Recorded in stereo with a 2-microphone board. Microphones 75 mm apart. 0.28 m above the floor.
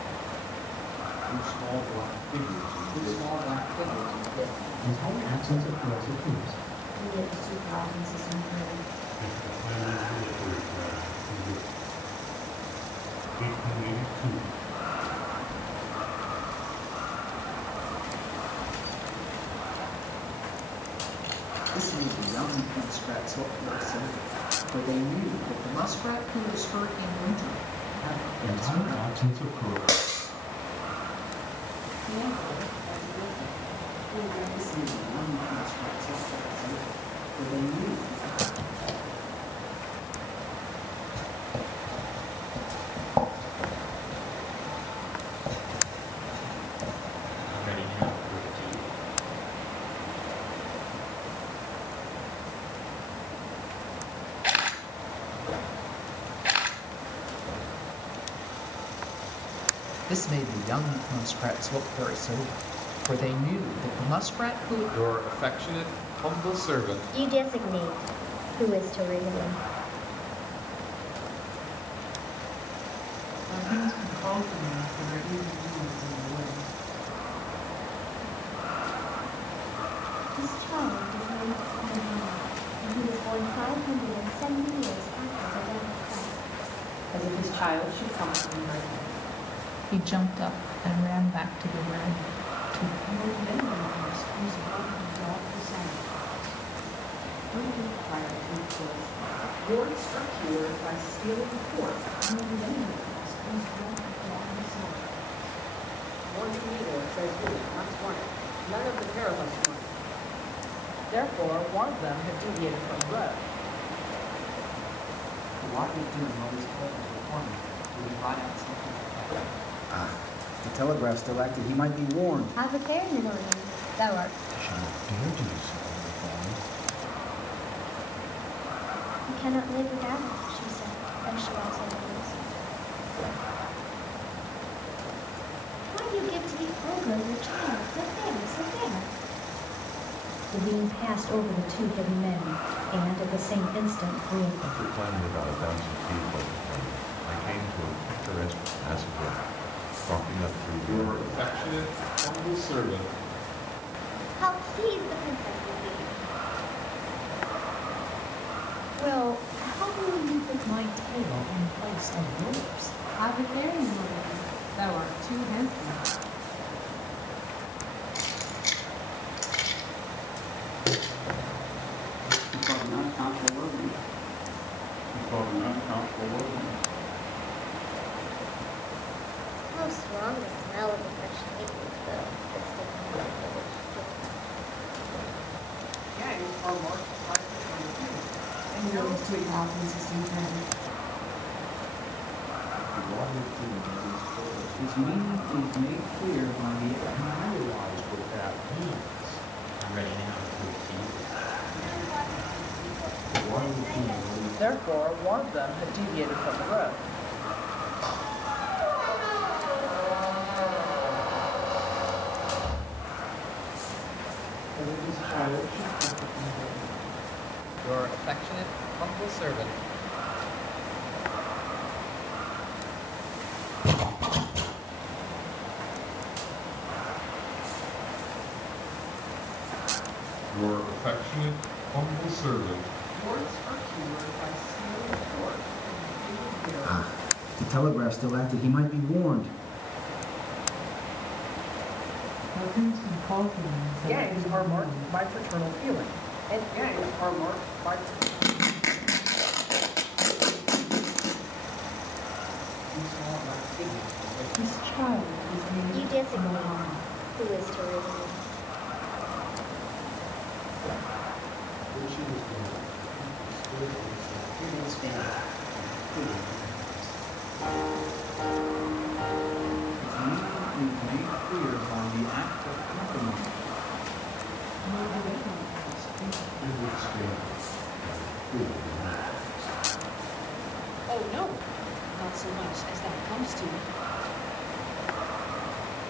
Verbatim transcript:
Two small black figures. Two small black figures in bed. The entire absence of girls appears. And yet the two problems is unheard. eighteen eighty-two. This was the young muskrats looked listen, for they knew that the muskrat cools hurt in winter. The entire absence of girls. The emperor, as a winter. This was the young muskrats looked listen, for they knew that This made the young muskrats look very sober, for they knew that the muskrat who... Your affectionate, humble servant... You designate who is to remain. Our things can call for me, but our evil deeds is in the way. This child was named Nirvana, and he was born five hundred seventy years after the death of Christ. As if his child should come from the birthday. He jumped up and ran back to the red to Lord Benjamin's, whose blood dissolved the sacrifice. Further inquired through forth. Wards are cured by stealing forth. Lord Benjamin asked whose blood dissolved the sacrifice. One neither, says he, not twenty. None of the perilous ones. Therefore, one of them had deviated from the road. While he was doing all these calls or forming, would he ride out something like that? Ah, if the telegraph still acted, he might be warned. Have a care, Nidorian. Thou art. I shall not dare to do so, my father. You cannot live without her, she said, as she also lives. Why do you give to the ogre your child, so fair, so fair? The beam passed over the two hidden men, and at the same instant, three of them. After climbing about a thousand feet above the plain, I came to a picturesque mass of rock. Cropping up through the Your affectionate, humble servant. How pleased the princess will be. Well, how will you put my tail in place of yours? Have a care, Nidorian. Thou art too handsome. You probably not account for loving. You probably not account for loving. How strong the smell of the fresh hay is, though, that still comes out of the village gate. Gangs are marked tightly on the field. And roads to a Calvin system forever. The water to the bed is full. Its meaning is made clear by the air. You realize what that means. I'm ready now to prove it to you. The water to the bed. Therefore, one of them had deviated from the road. As if his child should comfort me better. Your affectionate, humble servant. Your affectionate, humble servant. Wards are cured by stealing forth from the fabled hair. Ah, if the telegraph still acted, he might be warned. Things can call for me. Gangs are marked by fraternal feeling, and gangs are marked by. This child was named. You designate who is to remain. Which is going to keep its spirit in its life. We will stand and prove otherwise. Its meaning is made clear by the act that accompanies it. Lord Benjamin asked. We will stand and prove otherwise. Oh no, not so much as that comes to.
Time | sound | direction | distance
1.3 | a man speaking | 65° left (ahead or behind) | 7 m
2.9 | a man speaking | 40° left (ahead or behind) | 4 m
4.8 | a man speaking | 65° left (ahead or behind) | 3.5 m
7.0 | a woman speaking | 45° left (ahead or behind) | 4 m
9.2 | a man speaking | 40° left (ahead or behind) | 1.7 m
15.5 | keys jangling | 30° left (ahead or behind) | 1.1 m
21.7 | a woman speaking | 40° left (ahead or behind) | 3 m
28.4 | a man speaking | 25° left (ahead or behind) | 1.7 m
29.9 | breaking glass | 50° left (ahead or behind) | 3.5 m
32.1 | a woman speaking | 70° left (ahead or behind) | 6.5 m
34.5 | a woman speaking | 75° left (ahead or behind) | 6 m
38.4 | a squeak | 15° left (ahead or behind) | 1.0 m
41.1 | writing | 35° right (ahead or behind) | 2.5 m
47.5 | a man speaking | 75° left (ahead or behind) | 3.5 m
54.4 | a camera shutter | 20° right (ahead or behind) | 1.1 m
60.1 | a woman speaking | 5° left (ahead or behind) | 1.0 m
64.9 | a man speaking | centre (ahead or behind) | 1.1 m
67.1 | a woman speaking | 15° left (ahead or behind) | 1.0 m
73.5 | a woman speaking | 10° left (ahead or behind) | 2.5 m
80.4 | a woman speaking | 30° left (ahead or behind) | 1.9 m
87.1 | a woman speaking | 25° left (ahead or behind) | 1.6 m
89.9 | a woman speaking | 10° right (ahead or behind) | 1.1 m
93.1 | a woman speaking | 20° left (ahead or behind) | 2 m
97.5 | a woman speaking | 25° left (ahead or behind) | 1.8 m
99.6 | a woman speaking | 5° right (ahead or behind) | 4 m
102.2 | a woman speaking | 25° left (ahead or behind) | 3.5 m
106.3 | a man speaking | centre (ahead or behind) | 1.7 m
111.1 | a woman speaking | 20° left (ahead or behind) | 1.3 m
115.5 | a man speaking | 35° left (ahead or behind) | 2.5 m
119.9 | a man speaking | 40° left (ahead or behind) | 1.1 m
122.6 | a woman speaking | 40° left (ahead or behind) | 1.2 m
124.5 | a man speaking | 20° right (ahead or behind) | 1.2 m
129.3 | a woman speaking | 10° left (ahead or behind) | 1.4 m
135.9 | a woman speaking | 15° left (ahead or behind) | 1.6 m
140.5 | a woman speaking | 30° left (ahead or behind) | 1.5 m
144.6 | a man speaking | centre (ahead or behind) | 1.6 m
150.9 | a man speaking | 70° left (ahead or behind) | 4.5 m
154.4 | a woman speaking | 10° left (ahead or behind) | 1.3 m
159.0 | a woman speaking | 30° right (ahead or behind) | 1.1 m
163.2 | a woman speaking | 45° left (ahead or behind) | 2 m
168.2 | keys jangling | 45° left (ahead or behind) | 1.4 m
172.5 | a man speaking | 35° left (ahead or behind) | 1.6 m
175.1 | a man speaking | 25° left (ahead or behind) | 1.2 m
179.7 | a woman speaking | 5° right (ahead or behind) | 1.2 m
186.1 | a man speaking | 5° left (ahead or behind) | 2.5 m
188.8 | a woman speaking | 40° right (ahead or behind) | 1.7 m
192.8 | a man speaking | 45° right (ahead or behind) | 3 m
194.8 | a man speaking | 70° left (ahead or behind) | 5 m
197.1 | a man speaking | 20° right (ahead or behind) | 2.0 m
199.8 | a man speaking | 65° left (ahead or behind) | 3.5 m
201.7 | a child speaking | centre (ahead or behind) | 0.8 m
203.2 | a man speaking | 55° left (ahead or behind) | 2.5 m
204.6 | a woman speaking | 15° left (ahead or behind) | 1.1 m
208.0 | a squeak | 10° left (ahead or behind) | 6 m
214.8 | a woman speaking | 35° left (ahead or behind) | 6.5 m
217.8 | a man speaking | centre (ahead or behind) | 0.9 m
223.8 | a zipper | 35° right (ahead or behind) | 1.7 m
230.5 | a man speaking | 40° left (ahead or behind) | 2 m
233.1 | a woman speaking | 15° left (ahead or behind) | 2.5 m
236.8 | a man speaking | 30° left (ahead or behind) | 2.5 m
242.6 | a woman speaking | 35° right (ahead or behind) | 1.7 m
244.1 | a man speaking | 30° right (ahead or behind) | 1.2 m
246.7 | a man speaking | 50° left (ahead or behind) | 1.6 m
248.2 | tearing paper | 45° left (ahead or behind) | 0.9 m
252.9 | a man speaking | 70° left (ahead or behind) | 4 m
254.6 | a woman speaking | 30° left (ahead or behind) | 1.4 m
255.9 | a woman speaking | 5° left (ahead or behind) | 1.5 m
261.9 | a man speaking | 80° left | 6 m
264.6 | a man speaking | 55° left (ahead or behind) | 3 m
267.6 | a piano | 50° left (ahead or behind) | 7 m
270.0 | a man speaking | 30° left (ahead or behind) | 1.0 m
274.8 | a woman speaking | 60° left (ahead or behind) | 7.5 m
276.6 | a man speaking | 60° left (ahead or behind) | 3 m
281.1 | a woman speaking | centre (ahead or behind) | 1.2 m